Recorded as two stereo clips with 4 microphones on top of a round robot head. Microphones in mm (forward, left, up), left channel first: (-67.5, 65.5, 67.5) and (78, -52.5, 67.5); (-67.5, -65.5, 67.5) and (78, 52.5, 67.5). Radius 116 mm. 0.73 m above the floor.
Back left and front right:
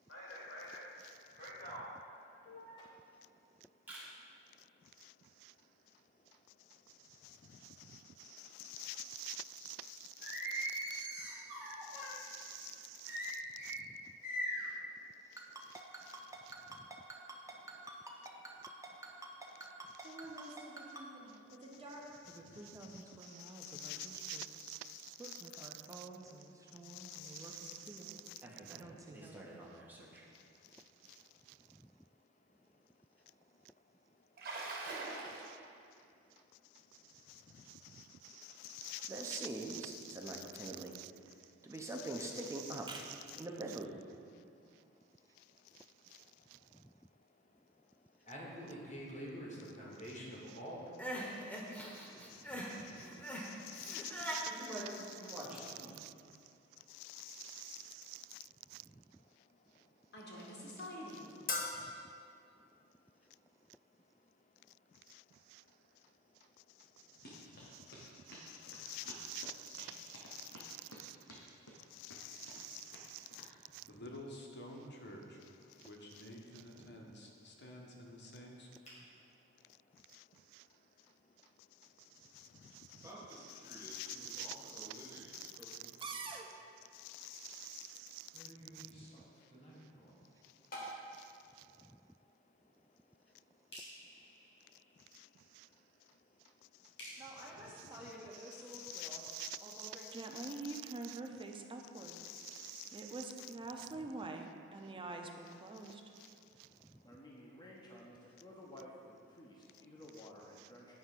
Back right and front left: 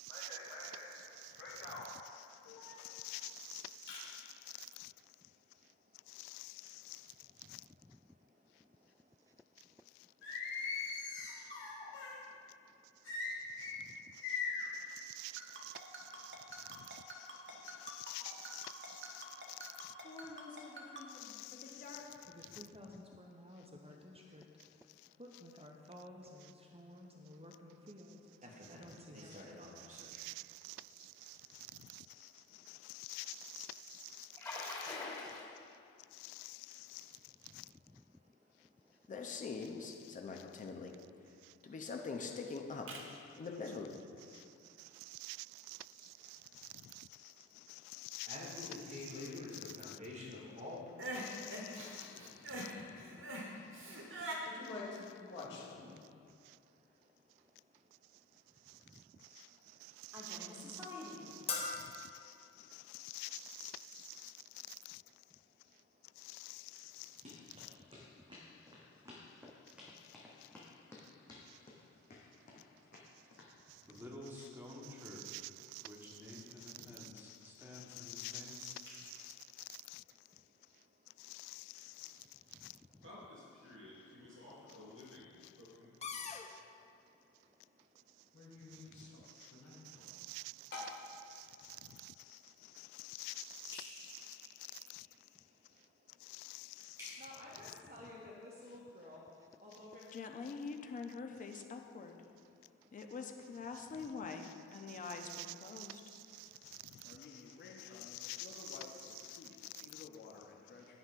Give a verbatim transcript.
three thousand square miles of our district, worked with our calls and storms and the work in the field. After that, I don't see they started on their search. There seems, said Michael timidly, to be something sticking up in the bedroom. Adequately paid labor is the foundation of all. I joined the society. The little stone church, which Nathan attends, stands in the same. About this period, he was offered a living Where do you mean stop the medical? Now I must tell you that this little girl, although very gently he turned her face upward. It was ghastly white, and the eyes were closed. Marie ran from the white of the sea into the water and drank.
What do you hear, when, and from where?
0.1 s a man speaking: 150° left, 3 m; by 2.9 s 155° right, 5 m
3.9 s a camera shutter: 120° right, 2.5 m
10.2 s singing: 120° right, 2.5 m
15.4 s a ringtone: 35° left, 1.2 m
20.0 s a woman speaking: 100° right, 1.8 m
22.3 s a woman speaking: 20° left, 0.9 m
28.4 s a man speaking: 35° left, 1.4 m
34.4 s a splash: 70° right, 1.8 m
39.1 s a man speaking: 110° right, 0.8 m
42.9 s a camera shutter: 30° left, 1.0 m
48.3 s a man speaking: 90° left, 2.5 m
51.0 s crying: 60° left, 1.3 m
54.4 s a man speaking: 125° right, 3.5 m
60.1 s a woman speaking: 115° left, 2 m
61.5 s a bell: 165° left, 1.5 m
67.2 s running footsteps: 100° left, 3 m; by 73.5 s 175° right, 2 m
73.9 s a man speaking: 120° left, 1.4 m
78.8 s a finger snap: 165° right, 4 m
83.0 s a man speaking: 35° left, 4 m
86.0 s a cupboard door: 95° right, 0.8 m
88.3 s a man speaking: 160° right, 3.5 m
90.7 s tapping: 175° right, 1.8 m
93.7 s dripping: 115° left, 3.5 m
97.2 s a woman speaking: 30° left, 1.4 m
100.1 s a woman speaking: 100° right, 0.9 m
107.0 s a man speaking: 155° right, 1.0 m